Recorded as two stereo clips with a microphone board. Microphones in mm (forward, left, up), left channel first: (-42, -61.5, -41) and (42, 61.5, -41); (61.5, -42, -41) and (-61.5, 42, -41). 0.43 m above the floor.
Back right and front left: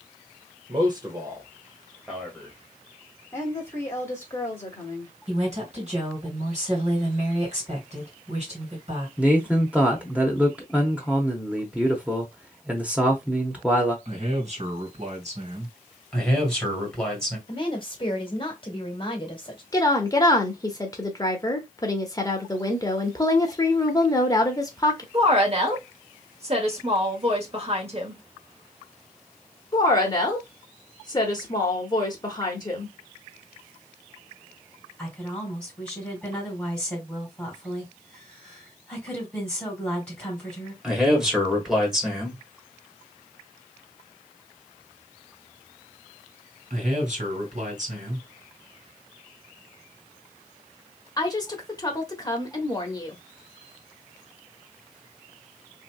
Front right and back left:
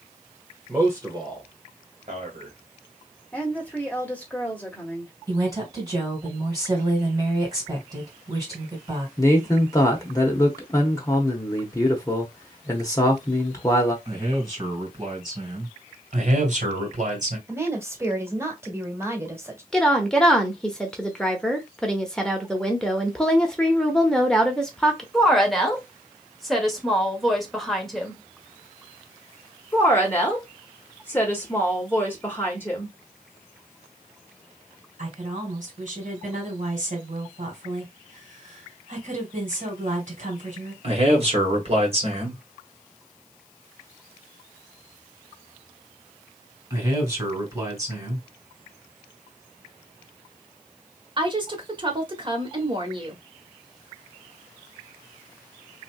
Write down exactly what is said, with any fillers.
Most of all, however. And the three eldest girls are coming. He went up to Job and more civilly than Mary expected, wished him goodbye. Nathan thought that it looked uncommonly beautiful in the softening twilight. I have, sir, replied Sam. I have, sir, replied Sam. A man of spirit is not to be reminded of such... Get on, get on, he said to the driver, putting his head out of the window and pulling a three-ruble note out of his pocket. Voronel, said a small voice behind him. Voronel, said a small voice behind him. I could almost wish it had been otherwise, said Will thoughtfully. I could have been so glad to comfort her. I have, sir, replied Sam. I have, sir, replied Sam. I just took the trouble to come and warn you.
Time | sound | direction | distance
0.7 | a man speaking | 70° left | 1.1 m
3.3 | a woman speaking | 95° right | 1.2 m
5.3 | a woman speaking | 85° left | 2.5 m
9.2 | a man speaking | 10° right | 0.8 m
14.1 | a man speaking | 90° left | 2.5 m
16.1 | a man speaking | 150° left | 2 m
17.5 | a woman speaking | 155° right | 1.3 m
19.7 | a woman speaking | 115° right | 0.9 m
25.1 | a woman speaking | 55° left | 1.2 m
29.7 | a woman speaking | 95° right | 0.8 m
35.0 | a woman speaking | 155° left | 2 m
40.8 | a man speaking | 140° left | 1.7 m
46.7 | a man speaking | 80° left | 2 m
51.2 | a woman speaking | 175° right | 1.1 m